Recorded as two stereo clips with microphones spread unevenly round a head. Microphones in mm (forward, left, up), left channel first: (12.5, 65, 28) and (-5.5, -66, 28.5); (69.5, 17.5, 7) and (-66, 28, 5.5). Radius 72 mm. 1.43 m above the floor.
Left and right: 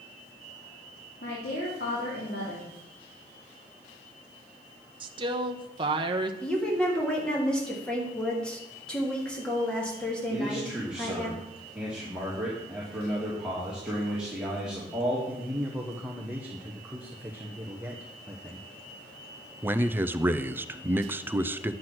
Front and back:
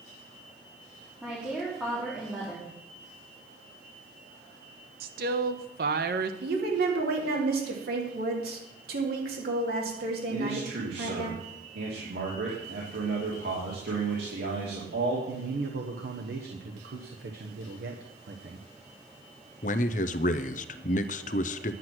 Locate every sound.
1.2 s a woman speaking: 90° left, 3 m
5.0 s a woman speaking: 155° right, 1.0 m
6.4 s a woman speaking: 165° left, 3 m
10.3 s a man speaking: straight behind, 2.5 m
15.3 s a man speaking: 175° right, 1.1 m
19.6 s a man speaking: 25° right, 0.7 m